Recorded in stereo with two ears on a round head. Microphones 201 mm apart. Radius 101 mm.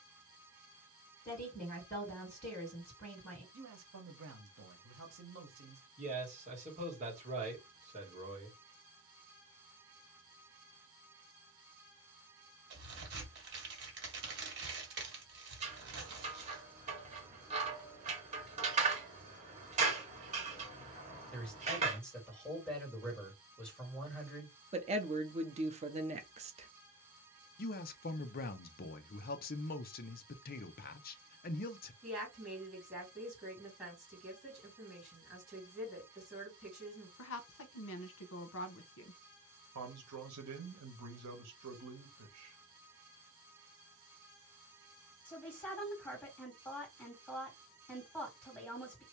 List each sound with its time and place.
1.2 s a woman speaking: 10° left (ahead or behind), 2 m
3.5 s a man speaking: 65° right (ahead or behind), 1.2 m
6.0 s a man speaking: 30° right (ahead or behind), 1.7 m
12.7 s a crack: 50° right (ahead or behind), 1.7 m
15.6 s scissors: 30° right (ahead or behind), 1.7 m
21.3 s a man speaking: 5° left (ahead or behind), 2 m
24.7 s a woman speaking: 30° right (ahead or behind), 0.6 m
27.6 s a man speaking: 40° left (ahead or behind), 0.6 m
32.0 s a woman speaking: centre (ahead or behind), 2 m
37.2 s a woman speaking: 65° left (ahead or behind), 0.9 m
39.8 s a man speaking: 80° right, 1.0 m
45.2 s a woman speaking: 5° left (ahead or behind), 2 m